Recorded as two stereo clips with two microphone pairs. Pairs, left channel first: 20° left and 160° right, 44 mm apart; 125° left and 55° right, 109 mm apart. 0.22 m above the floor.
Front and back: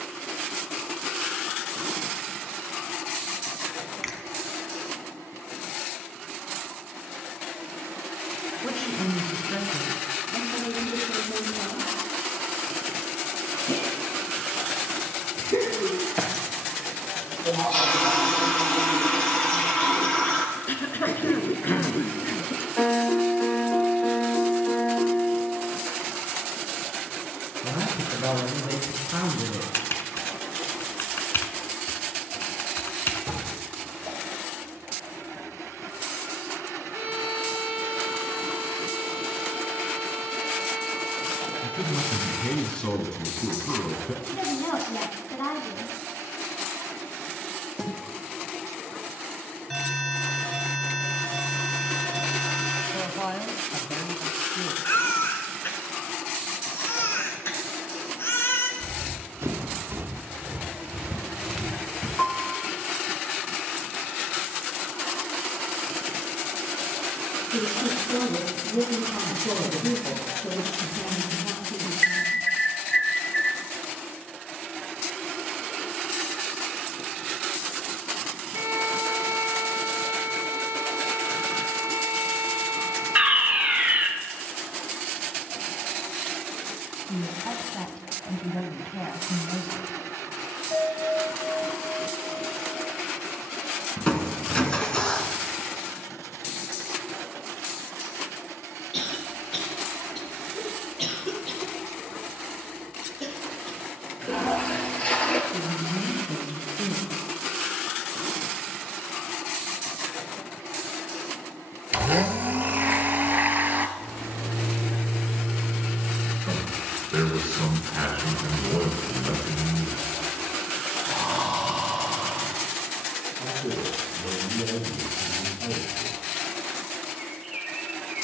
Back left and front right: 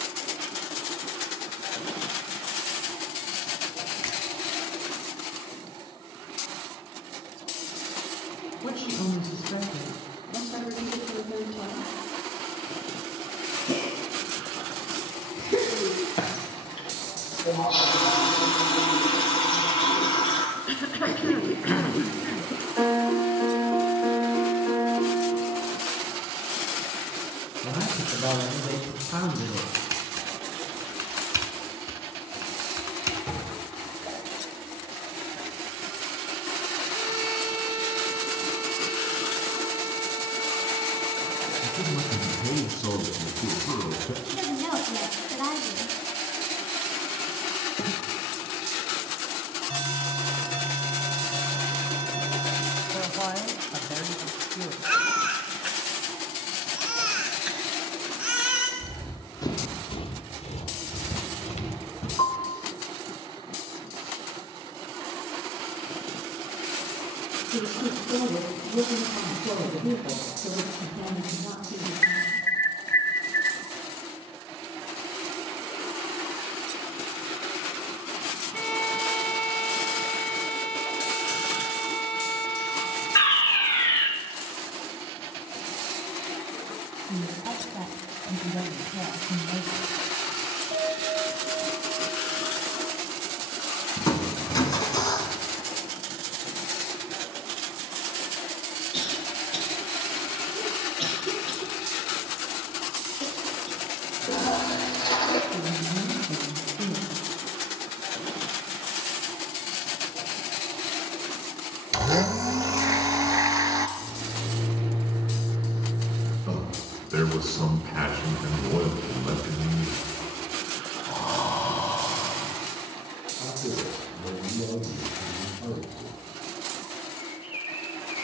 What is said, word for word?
What she only suspected was that it was her hotel. Well, I think about it, they found it. He doesn't behave so to a girl. He doesn't know it yet, but I do. For a while, a very obscure. He stooped forward, working upon the floor of the vehicle, so his companion could not see his hand. He is upset, and he doesn't care who knows it. There was some passion and loyalty left in him that... After this, there will be ideas to be encouraged.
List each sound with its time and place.
4.0 s a finger snap: 105° left, 1.4 m
8.6 s a woman speaking: 90° left, 3 m
10.3 s a woman speaking: 40° left, 5.5 m
13.5 s a gasp: 5° right, 5.5 m
16.2 s a running tap: 85° left, 3 m
20.6 s throat clearing: 50° left, 1.3 m
22.8 s a piano: 45° right, 1.5 m
27.6 s a man speaking: 120° right, 2 m
29.7 s typing on a keyboard: straight ahead, 1.0 m
33.3 s dishes clattering: 135° right, 2.5 m
36.9 s a violin: 115° right, 4 m
41.6 s a man speaking: 80° left, 2 m
44.2 s a woman speaking: 30° left, 1.6 m
47.8 s a guitar: 100° left, 3.5 m
49.7 s an alarm: 65° right, 3.5 m
52.9 s a man speaking: 65° left, 1.0 m
54.8 s a baby crying: 20° left, 2 m
58.8 s running footsteps: 155° right, 1.8 m; by 62.1 s 115° left, 3.5 m
62.2 s a piano: 95° left, 1.4 m
67.5 s a woman speaking: 65° right, 5.5 m
72.0 s an alarm: 80° left, 1.4 m
78.5 s a violin: 155° right, 1.9 m
83.2 s a fire alarm: 155° left, 2.5 m
87.1 s a woman speaking: 15° right, 1.2 m
90.7 s a bell: 25° right, 4.5 m
94.0 s crushing: 80° left, 1.6 m
98.9 s a cough: 70° right, 7 m
104.2 s a toilet flushing: 80° left, 2 m
105.5 s a woman speaking: 80° right, 5.5 m
111.9 s a blender: 115° right, 0.7 m
114.0 s a microwave: 85° right, 6.5 m
116.5 s a man speaking: 105° right, 3 m
121.1 s breathing: 140° left, 1.3 m
123.4 s a man speaking: 115° right, 5 m
127.1 s a bird: 105° left, 2.5 m